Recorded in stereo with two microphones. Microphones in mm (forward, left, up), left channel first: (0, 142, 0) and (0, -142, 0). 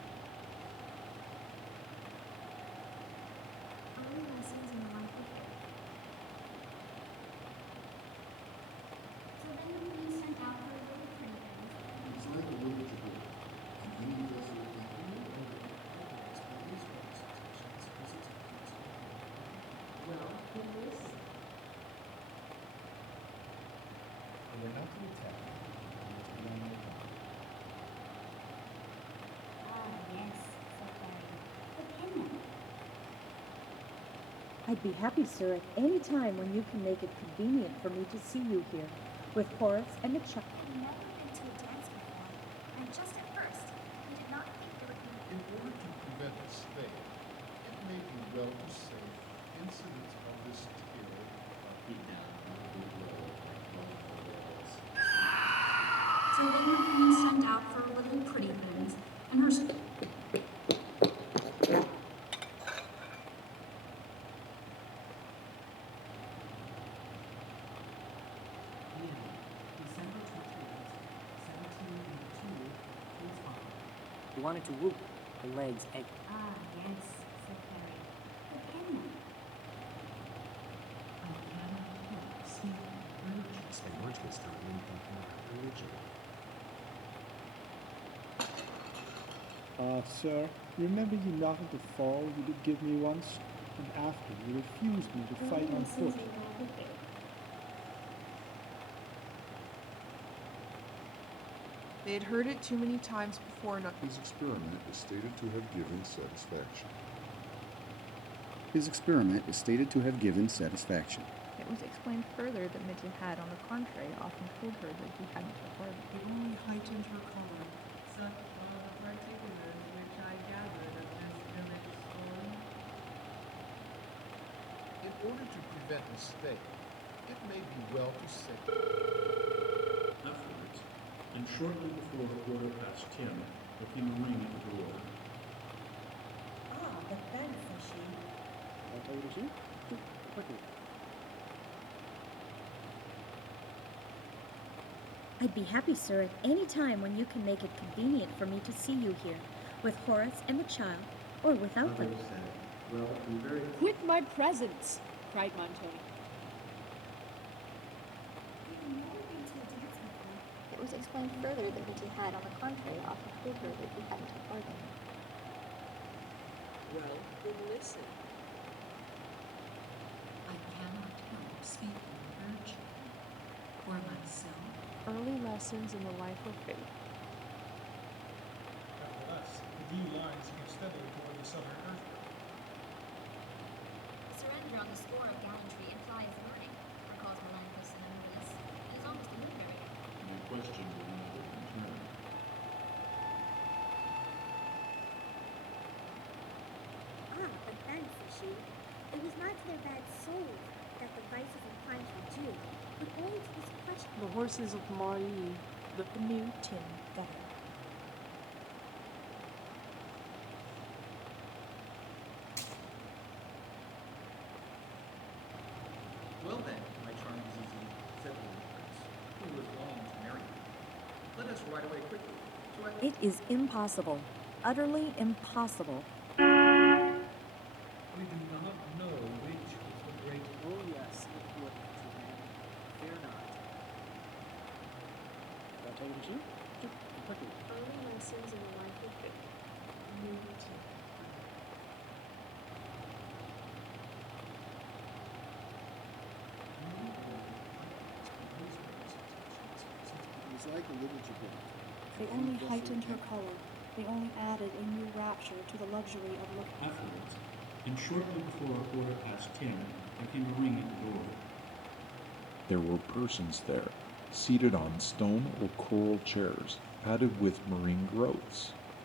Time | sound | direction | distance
4.0 | a woman speaking | 80° left | 6.5 m
9.4 | a woman speaking | 60° right (ahead or behind) | 6 m
11.9 | a man speaking | 80° left | 5.5 m
14.9 | a man speaking | 50° right (ahead or behind) | 5.5 m
19.9 | a woman speaking | 5° right (ahead or behind) | 6.5 m
24.5 | a man speaking | 35° left (ahead or behind) | 3 m
29.6 | a woman speaking | 20° left (ahead or behind) | 5.5 m
34.7 | a woman speaking | 10° left (ahead or behind) | 0.9 m
40.5 | a woman speaking | 75° right (ahead or behind) | 3.5 m
45.3 | a man speaking | 50° right (ahead or behind) | 4 m
51.9 | a man speaking | 30° right (ahead or behind) | 10 m
55.0 | a scream | 65° right (ahead or behind) | 4 m
56.3 | a woman speaking | 80° left | 7 m
59.7 | running footsteps | 15° left (ahead or behind) | 0.6 m
62.2 | dishes clattering | 5° right (ahead or behind) | 2 m
68.9 | a man speaking | 65° right (ahead or behind) | 4 m
74.4 | a man speaking | 5° left (ahead or behind) | 1.0 m
76.3 | a woman speaking | 65° right (ahead or behind) | 4 m
81.2 | a woman speaking | 65° right (ahead or behind) | 6.5 m
83.7 | a man speaking | 55° right (ahead or behind) | 2.5 m
88.4 | breaking glass | 60° right (ahead or behind) | 3.5 m
89.8 | a man speaking | 30° right (ahead or behind) | 0.8 m
95.4 | a woman speaking | 25° left (ahead or behind) | 8 m
102.0 | a woman speaking | 5° right (ahead or behind) | 1.0 m
104.0 | a man speaking | 30° right (ahead or behind) | 1.4 m
108.7 | a man speaking | 30° right (ahead or behind) | 0.6 m
111.6 | a woman speaking | 5° left (ahead or behind) | 0.6 m
116.1 | a woman speaking | 65° right (ahead or behind) | 3 m
118.1 | a woman speaking | 55° right (ahead or behind) | 4.5 m
125.0 | a man speaking | 55° left (ahead or behind) | 2.0 m
128.7 | a ringtone | 45° right (ahead or behind) | 0.6 m
130.2 | a man speaking | 20° left (ahead or behind) | 8 m
136.7 | a woman speaking | 20° left (ahead or behind) | 4 m
138.8 | a man speaking | 20° right (ahead or behind) | 0.8 m
145.4 | a woman speaking | 45° left (ahead or behind) | 0.8 m
151.8 | a man speaking | 5° left (ahead or behind) | 8.5 m
153.7 | a woman speaking | 25° right (ahead or behind) | 0.9 m
158.7 | a woman speaking | 30° left (ahead or behind) | 9 m
160.7 | a woman speaking | 15° right (ahead or behind) | 2 m
166.8 | a woman speaking | 35° left (ahead or behind) | 1.6 m
170.5 | a woman speaking | 60° right (ahead or behind) | 6 m
175.1 | a woman speaking | centre (ahead or behind) | 0.6 m
179.0 | a man speaking | 40° right (ahead or behind) | 3.5 m
184.3 | a woman speaking | 70° left (ahead or behind) | 3.5 m
190.2 | a man speaking | 25° right (ahead or behind) | 5.5 m
192.3 | a flute | 60° left (ahead or behind) | 2.5 m
197.3 | a woman speaking | 35° left (ahead or behind) | 1.8 m
204.2 | a woman speaking | 5° right (ahead or behind) | 1.0 m
206.1 | a woman speaking | 20° right (ahead or behind) | 0.6 m
212.6 | a splash | 10° left (ahead or behind) | 5 m
216.4 | a man speaking | centre (ahead or behind) | 7.5 m
223.0 | a woman speaking | 5° left (ahead or behind) | 0.7 m
226.4 | a car horn | 30° right (ahead or behind) | 4 m
228.1 | a man speaking | 40° right (ahead or behind) | 3 m
230.6 | a man speaking | 10° right (ahead or behind) | 1.5 m
235.7 | a man speaking | 20° left (ahead or behind) | 1.1 m
237.7 | a woman speaking | 55° left (ahead or behind) | 1.9 m
240.1 | a woman speaking | 60° right (ahead or behind) | 8 m
246.8 | a man speaking | 75° left (ahead or behind) | 6.5 m
250.4 | a man speaking | 40° right (ahead or behind) | 1.0 m
252.2 | a woman speaking | 25° right (ahead or behind) | 1.3 m
256.8 | a man speaking | 25° left (ahead or behind) | 5 m
262.7 | a man speaking | 20° left (ahead or behind) | 0.6 m